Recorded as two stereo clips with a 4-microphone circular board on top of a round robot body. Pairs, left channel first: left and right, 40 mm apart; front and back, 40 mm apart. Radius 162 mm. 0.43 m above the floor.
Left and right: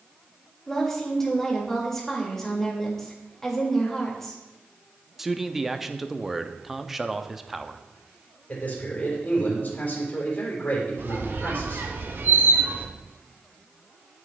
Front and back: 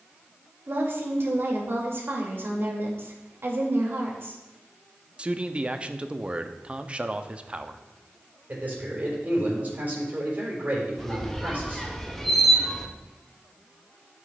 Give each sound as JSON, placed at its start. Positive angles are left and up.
{"t": 0.7, "sound": "a woman speaking", "azimuth_deg": 170, "distance_m": 2.5}
{"t": 5.2, "sound": "a man speaking", "azimuth_deg": -165, "distance_m": 0.8}
{"t": 8.5, "sound": "a man speaking", "azimuth_deg": 135, "distance_m": 4.0}
{"t": 11.0, "sound": "a squeak", "azimuth_deg": -80, "distance_m": 1.2}